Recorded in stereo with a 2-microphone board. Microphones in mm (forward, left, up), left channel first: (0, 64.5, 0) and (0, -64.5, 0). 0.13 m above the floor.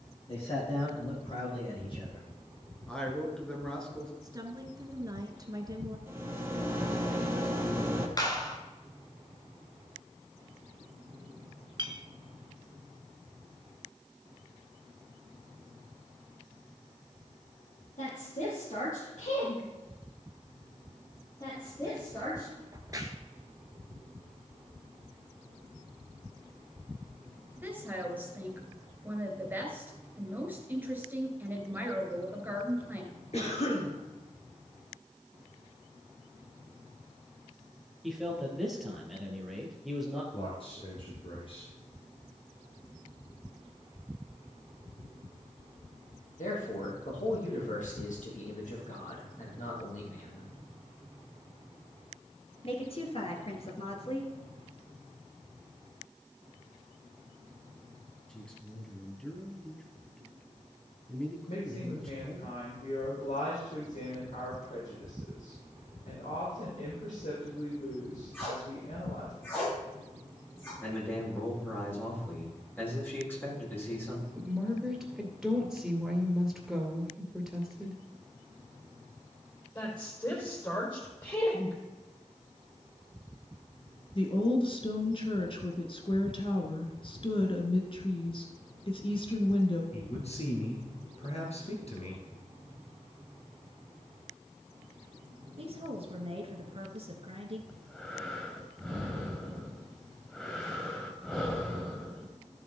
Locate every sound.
0.3 s a man speaking: 50° left (ahead or behind), 5 m; by 2.3 s 40° left (ahead or behind), 5.5 m
2.9 s a man speaking: 5° left (ahead or behind), 2 m
4.2 s a woman speaking: 30° right (ahead or behind), 1.4 m
6.1 s a rattle: 20° right (ahead or behind), 1.4 m
8.2 s a clap: 30° left (ahead or behind), 1.3 m
11.8 s a clink: 35° right (ahead or behind), 0.8 m
18.0 s a woman speaking: 75° left (ahead or behind), 5 m
21.4 s a woman speaking: 25° left (ahead or behind), 4 m
22.7 s a crack: 25° right (ahead or behind), 1.2 m
27.6 s a woman speaking: 15° right (ahead or behind), 2 m
33.3 s a cough: 55° left (ahead or behind), 2.5 m
38.0 s a man speaking: centre (ahead or behind), 2.5 m
40.3 s a man speaking: 45° left (ahead or behind), 2 m
46.4 s a man speaking: 75° left (ahead or behind), 4 m
52.6 s a woman speaking: 50° left (ahead or behind), 1.8 m
58.3 s a man speaking: 5° left (ahead or behind), 3 m
61.5 s a woman speaking: 75° left (ahead or behind), 5 m
68.3 s tape being pulled: 15° left (ahead or behind), 5.5 m
70.8 s a man speaking: 15° left (ahead or behind), 5 m
74.3 s a woman speaking: centre (ahead or behind), 2 m
79.8 s a woman speaking: 30° left (ahead or behind), 4 m
84.2 s a woman speaking: 45° left (ahead or behind), 1.4 m
89.9 s a man speaking: 55° left (ahead or behind), 2.5 m
95.6 s a woman speaking: 45° right (ahead or behind), 1.8 m
97.7 s breathing: 10° left (ahead or behind), 2.5 m